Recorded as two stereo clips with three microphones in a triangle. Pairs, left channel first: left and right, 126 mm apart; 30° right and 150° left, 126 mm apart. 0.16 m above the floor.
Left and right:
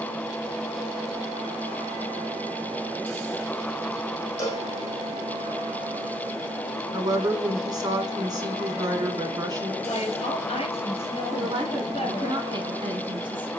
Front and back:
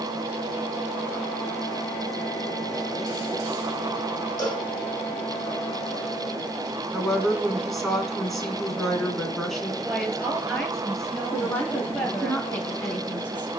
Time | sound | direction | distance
4.4 | a cowbell | 30° left | 3.5 m
6.9 | a woman speaking | 115° right | 1.7 m
9.8 | a woman speaking | 55° left | 2.5 m
11.3 | a woman speaking | 100° right | 1.7 m